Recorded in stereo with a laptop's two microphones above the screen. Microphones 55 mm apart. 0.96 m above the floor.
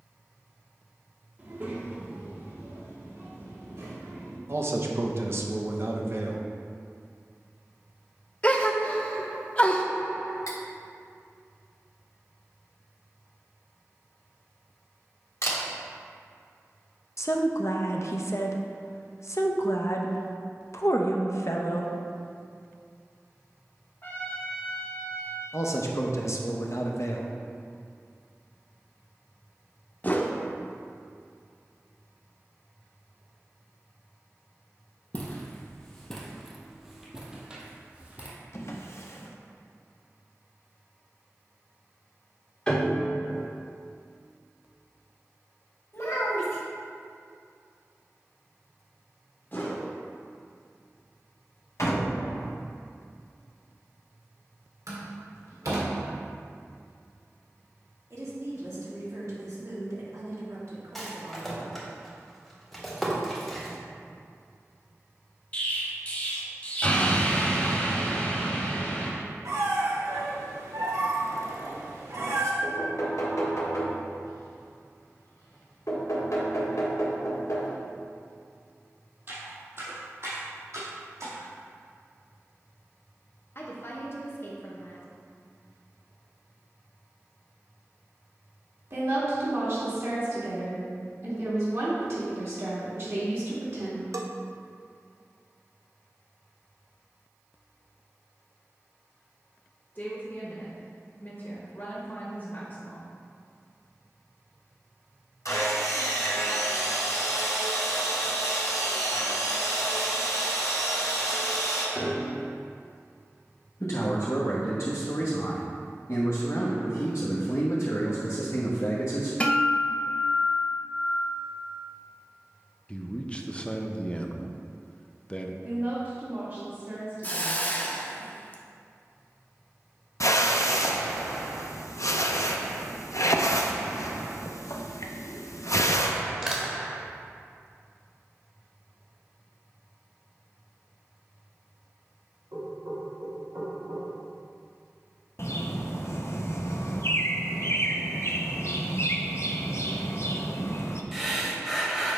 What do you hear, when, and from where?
1.4 s a child speaking: 35° right (ahead or behind), 1.0 m; by 4.4 s 60° right (ahead or behind), 3 m
4.5 s a man speaking: 50° right (ahead or behind), 0.7 m
8.4 s a gasp: 25° left (ahead or behind), 0.6 m
10.5 s cutlery clinking: 75° left (ahead or behind), 1.0 m
15.4 s a camera shutter: 60° left (ahead or behind), 1.5 m
17.2 s a woman speaking: 60° left (ahead or behind), 0.6 m
24.0 s a trumpet: 35° left (ahead or behind), 1.2 m
25.5 s a man speaking: 60° left (ahead or behind), 0.7 m
30.0 s a whoosh: 35° left (ahead or behind), 0.6 m
35.1 s footsteps: 25° left (ahead or behind), 1.9 m; by 38.4 s 30° right (ahead or behind), 2.0 m
38.5 s a drawer: 55° left (ahead or behind), 0.8 m
42.7 s a piano: 20° left (ahead or behind), 2 m
45.9 s a child speaking: 65° left (ahead or behind), 2 m
49.5 s a whoosh: 35° left (ahead or behind), 1.5 m
51.8 s a door slam: 60° left (ahead or behind), 1.6 m
54.9 s a door slam: 90° right, 1.8 m
58.1 s a woman speaking: 70° right (ahead or behind), 2 m
61.0 s a rattle: 5° left (ahead or behind), 1.6 m
65.5 s an explosion: 25° left (ahead or behind), 1.0 m
69.5 s a squeak: 75° right (ahead or behind), 1.2 m
72.6 s knocking: 80° left, 1.6 m
79.3 s footsteps: 40° right (ahead or behind), 1.6 m; by 81.5 s 65° right (ahead or behind), 2.5 m
83.5 s a woman speaking: 45° left (ahead or behind), 1.1 m
88.9 s a woman speaking: 60° right (ahead or behind), 2 m
94.1 s a bell: 75° right (ahead or behind), 0.6 m
100.0 s a woman speaking: 40° left (ahead or behind), 1.0 m
105.5 s sawing: 85° left, 2 m
112.0 s a piano: 5° right (ahead or behind), 1.5 m
113.8 s a man speaking: 65° left (ahead or behind), 1.0 m
119.4 s a guitar: 20° left (ahead or behind), 0.9 m
122.9 s a man speaking: 20° left (ahead or behind), 0.6 m
125.6 s a woman speaking: 55° right (ahead or behind), 1.4 m
127.2 s a hiss: 30° left (ahead or behind), 0.7 m
130.2 s a whoosh: 70° left (ahead or behind), 0.6 m
136.4 s crushing: 15° right (ahead or behind), 1.1 m
142.5 s knocking: 70° right (ahead or behind), 2 m
145.4 s a bird: 55° left (ahead or behind), 0.6 m
151.1 s breathing: 5° right (ahead or behind), 1.5 m